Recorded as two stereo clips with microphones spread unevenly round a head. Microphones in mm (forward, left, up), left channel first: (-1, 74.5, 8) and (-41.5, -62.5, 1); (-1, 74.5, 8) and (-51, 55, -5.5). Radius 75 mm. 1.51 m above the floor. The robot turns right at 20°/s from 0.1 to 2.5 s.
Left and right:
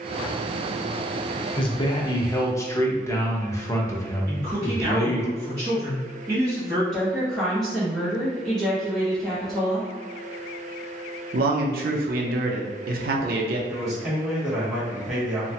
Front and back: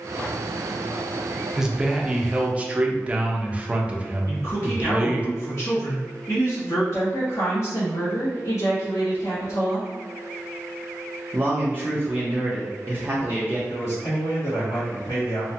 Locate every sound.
1.6 s a man speaking: 125° left, 0.7 m; by 5.3 s 145° left, 0.7 m
4.3 s a man speaking: 35° right, 2.0 m
6.9 s a woman speaking: 15° right, 1.2 m
11.3 s a man speaking: 95° right, 0.6 m
13.7 s a man speaking: 15° right, 1.2 m